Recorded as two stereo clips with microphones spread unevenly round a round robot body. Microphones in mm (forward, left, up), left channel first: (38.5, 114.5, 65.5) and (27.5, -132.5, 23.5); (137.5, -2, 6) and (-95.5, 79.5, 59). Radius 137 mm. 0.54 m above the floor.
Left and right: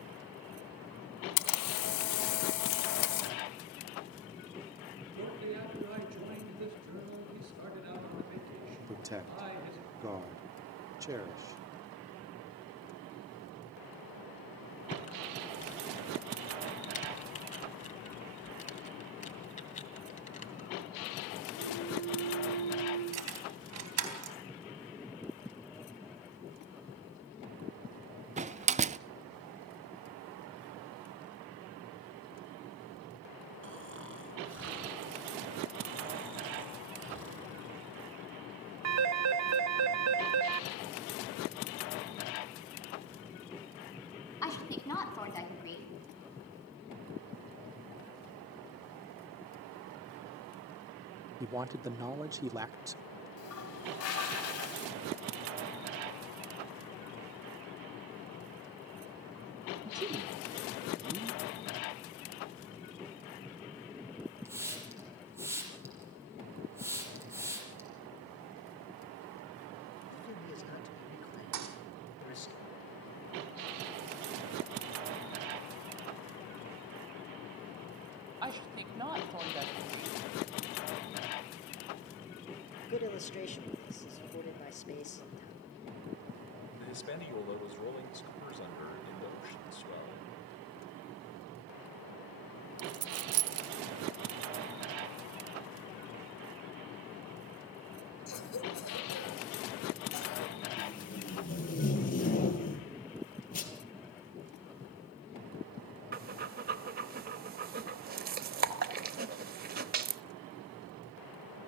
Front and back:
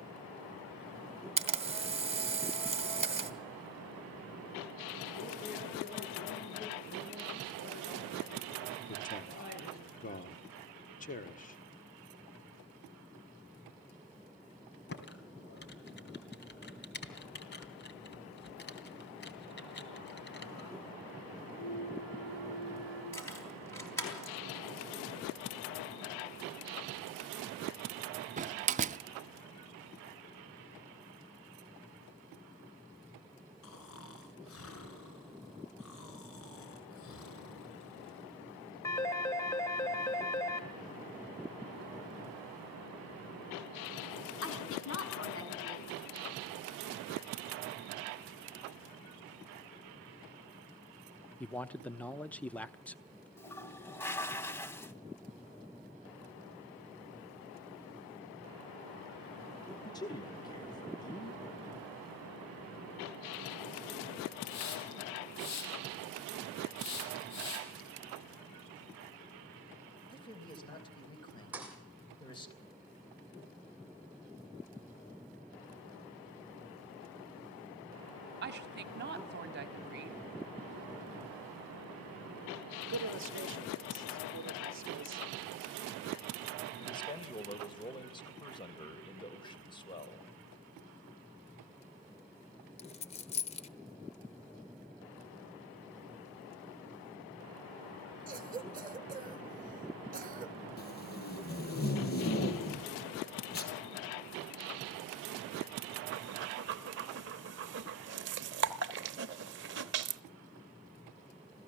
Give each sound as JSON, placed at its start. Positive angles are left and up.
{"t": 1.4, "sound": "a camera shutter", "azimuth_deg": 95, "distance_m": 2.5}
{"t": 5.2, "sound": "a man speaking", "azimuth_deg": -80, "distance_m": 8.0}
{"t": 8.9, "sound": "a man speaking", "azimuth_deg": -30, "distance_m": 1.5}
{"t": 14.9, "sound": "typing on a keyboard", "azimuth_deg": 25, "distance_m": 3.0}
{"t": 21.6, "sound": "a flute", "azimuth_deg": -70, "distance_m": 8.5}
{"t": 23.1, "sound": "keys jangling", "azimuth_deg": -95, "distance_m": 3.5}
{"t": 28.4, "sound": "a door slam", "azimuth_deg": -135, "distance_m": 0.5}
{"t": 33.6, "sound": "snoring", "azimuth_deg": -55, "distance_m": 4.5}
{"t": 38.8, "sound": "a phone ringing", "azimuth_deg": -95, "distance_m": 1.1}
{"t": 44.4, "sound": "a woman speaking", "azimuth_deg": 10, "distance_m": 5.5}
{"t": 51.4, "sound": "a man speaking", "azimuth_deg": -65, "distance_m": 0.7}
{"t": 53.4, "sound": "a toilet flushing", "azimuth_deg": 65, "distance_m": 1.1}
{"t": 59.9, "sound": "a man speaking", "azimuth_deg": -55, "distance_m": 1.0}
{"t": 64.5, "sound": "a hiss", "azimuth_deg": -15, "distance_m": 6.0}
{"t": 70.1, "sound": "a man speaking", "azimuth_deg": 45, "distance_m": 3.0}
{"t": 71.5, "sound": "a thud", "azimuth_deg": -115, "distance_m": 2.5}
{"t": 78.4, "sound": "a woman speaking", "azimuth_deg": -150, "distance_m": 1.7}
{"t": 82.8, "sound": "a man speaking", "azimuth_deg": 145, "distance_m": 1.2}
{"t": 86.8, "sound": "a man speaking", "azimuth_deg": 45, "distance_m": 2.5}
{"t": 92.8, "sound": "a dropped coin", "azimuth_deg": -80, "distance_m": 0.9}
{"t": 98.3, "sound": "a cough", "azimuth_deg": 100, "distance_m": 2.0}
{"t": 100.8, "sound": "tape being pulled", "azimuth_deg": 35, "distance_m": 3.0}
{"t": 106.1, "sound": "breathing", "azimuth_deg": -150, "distance_m": 0.7}